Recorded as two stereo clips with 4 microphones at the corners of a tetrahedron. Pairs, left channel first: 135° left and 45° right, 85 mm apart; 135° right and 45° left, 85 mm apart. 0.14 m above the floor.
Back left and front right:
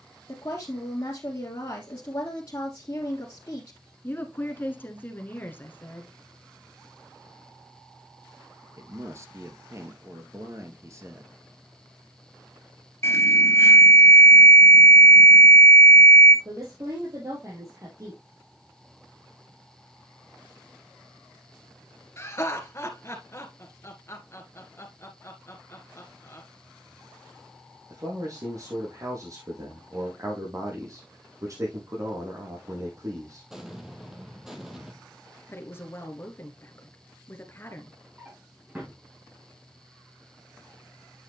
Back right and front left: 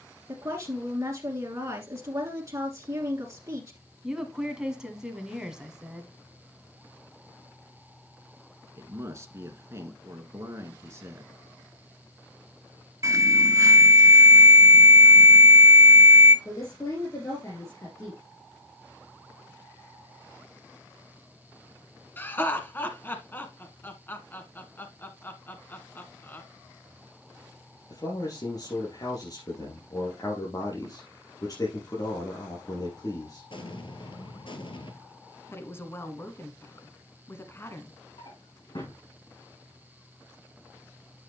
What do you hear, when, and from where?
0.3 s a woman speaking: 85° left, 2.0 m
4.0 s a woman speaking: 120° left, 1.4 m
8.8 s a man speaking: 5° right, 1.7 m
13.0 s an alarm: 85° left, 3 m
16.4 s a woman speaking: 90° right, 3 m
22.2 s laughter: 170° left, 1.7 m
27.9 s a man speaking: 95° right, 3.5 m
33.5 s an explosion: 130° right, 1.6 m
35.5 s a woman speaking: straight behind, 1.4 m
38.2 s a drawer: 120° right, 4.5 m